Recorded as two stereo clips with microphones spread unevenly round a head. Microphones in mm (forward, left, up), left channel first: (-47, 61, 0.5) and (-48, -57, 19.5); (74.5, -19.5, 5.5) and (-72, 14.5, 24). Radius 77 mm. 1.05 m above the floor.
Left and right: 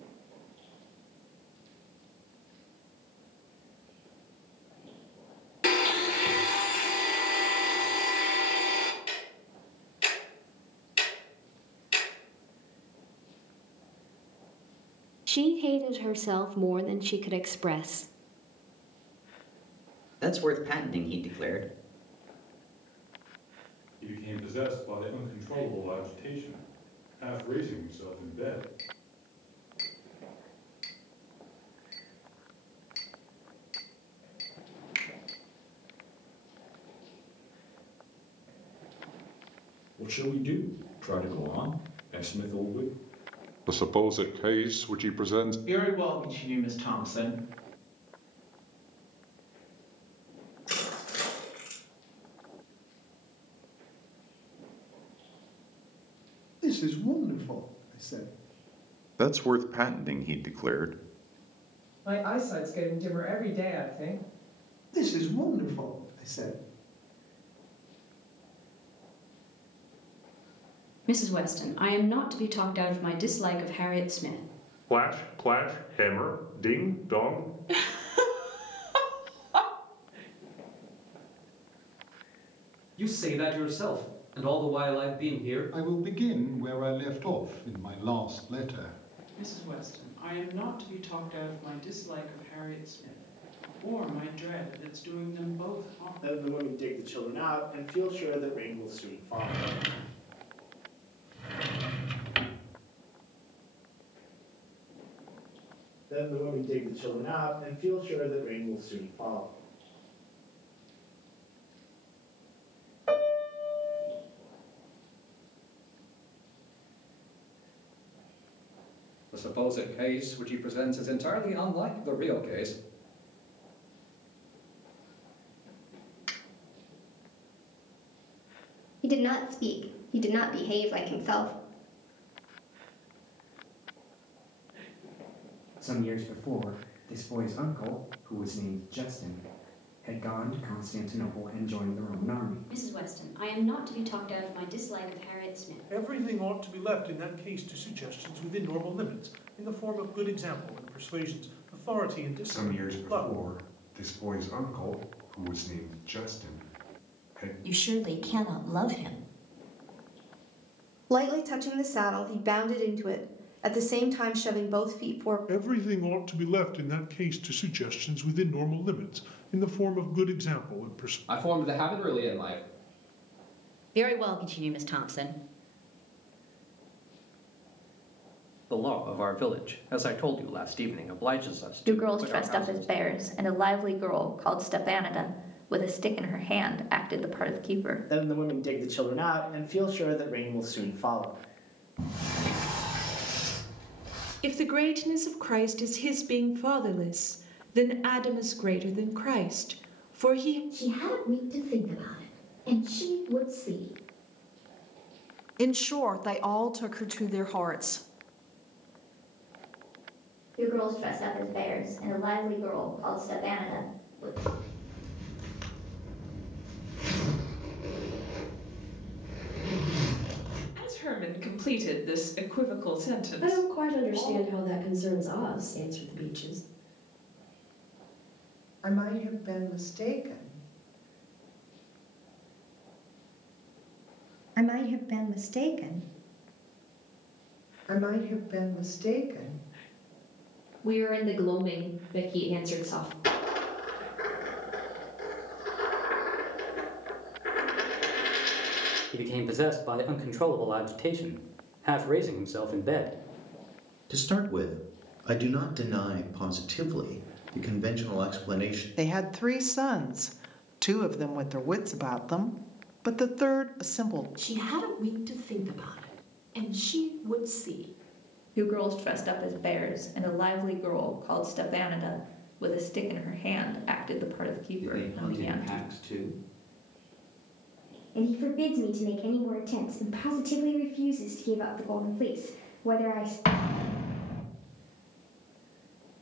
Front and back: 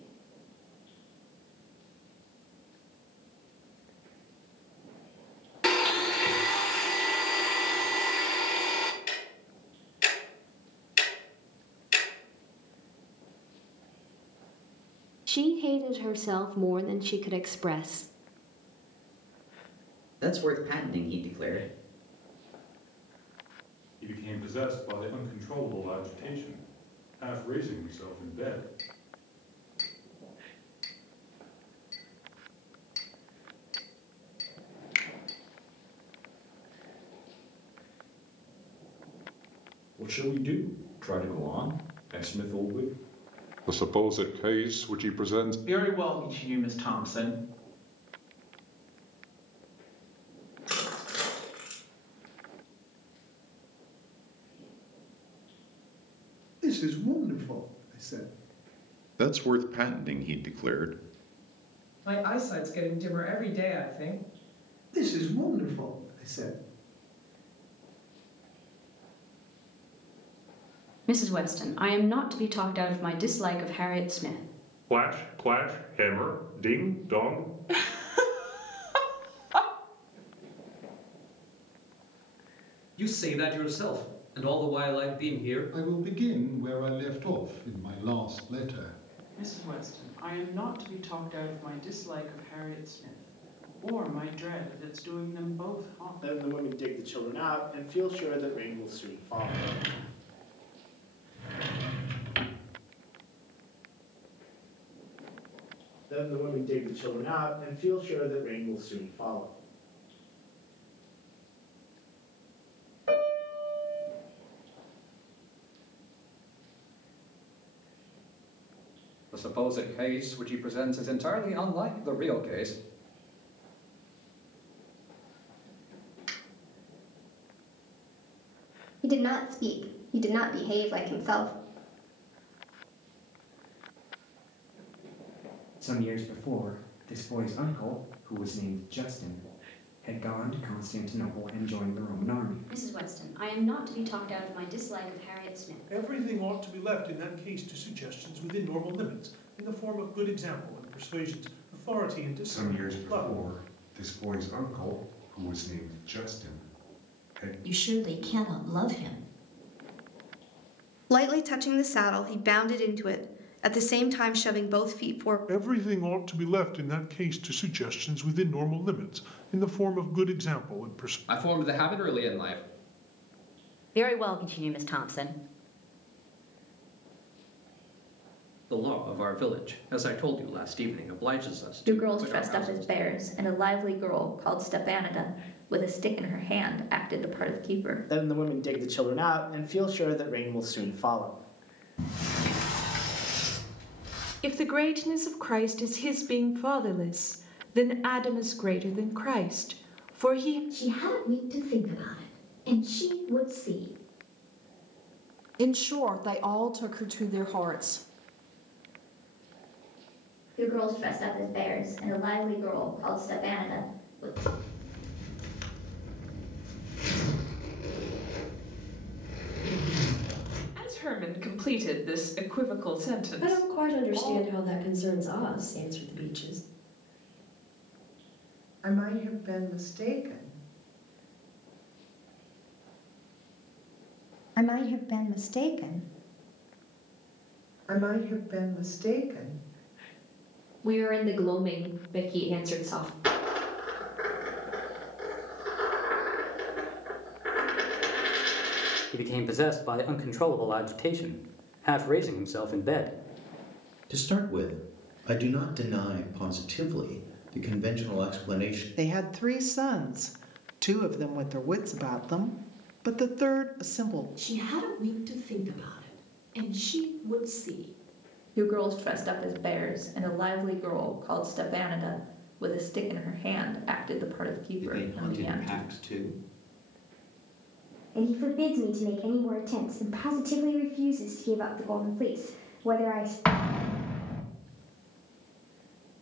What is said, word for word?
She hated herself more than she could express. That's worth patenting, he declared. He became possessed by uncontrollable agitation, half raising himself in bed. What shall we do? Try to go on? asked Smith Oldwick. The supposed case which he presents. Very well to you, Miss Thompson. This is wonderful, I said. That's worth patenting, he declared. My eyesight's getting dimmer every day, I think. This is wonderful, I said. Missus Weston, I am not to be talked out of my dislike of Harriet Smith. Clash, clash, hammer, ding, dong. You say that yourself, and all the while I've been here. I will begin where I left off in my last letter. Missus Weston, I am not to be talked out of my dislike of Harriet Smith, or my dread of its doing them both harm. Then the women dig the children out and feel sure that rain will soon fall. Then the women dig the children out and feel sure that rain will soon follow. The supposed case which he presents is entirely unlike the real case. He did not speak. He did not behave like himself. Some years before, this boy's uncle, who was named Justin, had gone to Constantinople and joined the Roman army. Missus Weston, I am not to be talked out of my dislike of Harriet Smith. Everything ought to be left in that case to suggestions within normal limits, in the form of good example and persuasions, authority and discipline. Some years before, this boy's uncle, who was named Justin, had... You surely cannot love him. Lightly touching the saddle, he bounded into it, at the same time shoving both feet forward. Everything ought to be left in that case to suggestions within normal limits, in the form of good example and persuasion. I formed the habit early in life. Very well, continue Miss Thompson. The law of our village, as I told you last evening, obliges us to... Two girls dressed up as bears, and a lively girl called Stepanida, with a stick in her hand, acted the part of the keeper. Then the women dig the children out and feel sure that rain will soon follow. If the greatness of Christ is his being fatherless, then Adam is greater than Christ, for he... She had a week to think about it, and she would see. In short, they all took her to their hearts. Two girls dressed up as bears, and a lively girl called Stepanida. Herman completed this equivocal sentence. I don't quite understand oh. how that concerns us, answered the Beeches. I might have been mistaken. I might have been mistaken. I might have been mistaken. We are in the gloaming, Becky answered softly. He became possessed by uncontrollable agitation, half raising himself in bed. To start with, I do not deny positively the conventional explanation. They had three sons, two of them with their wits about them, but the third a simple... She had a week to think about it, and she would see. Two girls dressed up as bears, and a lively girl called Stepanida, with a stick in her hand, acted the part of the keeper. They hunted in packs too. And he forbids me to make any more attempts and positively refuses to give up the Golden Fleece, whether I...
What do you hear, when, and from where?
5.6 s a blender: 80° left, 1.1 m
9.1 s ticking: 30° left, 2.5 m
15.3 s a woman speaking: 130° right, 0.5 m
20.2 s a man speaking: 175° left, 2.5 m
24.0 s a man speaking: 50° left, 2.5 m
28.8 s a clink: 55° left, 1.7 m
35.0 s a finger snap: 25° right, 1.0 m
40.0 s a man speaking: 80° left, 2.5 m
43.7 s a man speaking: 135° right, 0.6 m
45.7 s a woman speaking: 65° left, 2.5 m
50.7 s crushing: 80° left, 3.5 m
56.6 s a man speaking: 135° left, 1.5 m
59.2 s a man speaking: 160° right, 0.5 m
62.0 s a woman speaking: 10° left, 3.5 m
64.9 s a man speaking: 145° left, 3 m
71.1 s a woman speaking: 80° left, 1.3 m
74.9 s a man speaking: 120° left, 1.2 m
77.7 s laughter: 115° right, 0.9 m
83.0 s a man speaking: straight ahead, 3 m
85.7 s a man speaking: 165° right, 2 m
89.4 s a woman speaking: 90° left, 3 m
96.2 s a man speaking: 45° left, 1.9 m
99.3 s a drawer: 170° right, 1.5 m
106.1 s a man speaking: 25° left, 2.5 m
113.1 s a piano: 175° left, 4 m
119.3 s a man speaking: 85° left, 1.7 m
126.3 s a finger snap: 160° left, 2.5 m
129.0 s a woman speaking: 100° left, 1.5 m
135.8 s a man speaking: 25° left, 0.8 m
142.7 s a woman speaking: 120° left, 2.5 m
145.9 s a man speaking: 165° right, 1.7 m
152.5 s a man speaking: 160° left, 1.9 m
157.6 s a woman speaking: 165° right, 1.9 m
161.1 s a woman speaking: 20° right, 0.6 m
165.5 s a man speaking: 80° left, 0.5 m
171.3 s a man speaking: 25° right, 1.0 m
173.9 s a woman speaking: 85° right, 0.6 m
178.7 s a man speaking: 160° left, 1.0 m
181.9 s a woman speaking: 175° right, 1.1 m
188.1 s a man speaking: 40° left, 0.8 m
192.0 s a sliding door: 25° left, 3 m
194.4 s a woman speaking: 105° right, 0.5 m
200.7 s a woman speaking: 15° left, 3 m
205.6 s a woman speaking: 140° left, 0.5 m
210.6 s a woman speaking: 25° left, 4 m
214.4 s a zipper: 5° left, 1.8 m
220.8 s a woman speaking: 85° left, 1.6 m
223.4 s a woman speaking: 40° left, 3 m
228.8 s a woman speaking: 145° left, 3 m
234.6 s a woman speaking: 60° right, 0.8 m
237.9 s a woman speaking: 90° left, 2.5 m
240.8 s a woman speaking: 75° left, 1.2 m
243.2 s a dropped coin: 85° left, 3.5 m
249.1 s a man speaking: 35° right, 0.8 m
254.1 s a man speaking: 150° right, 1.6 m
259.0 s a woman speaking: 175° left, 0.7 m
264.4 s a woman speaking: 165° right, 2.5 m
268.6 s a woman speaking: 105° left, 1.3 m
274.8 s a man speaking: 25° left, 1.8 m
278.1 s a woman speaking: 90° left, 1.2 m
283.4 s an explosion: 65° left, 1.1 m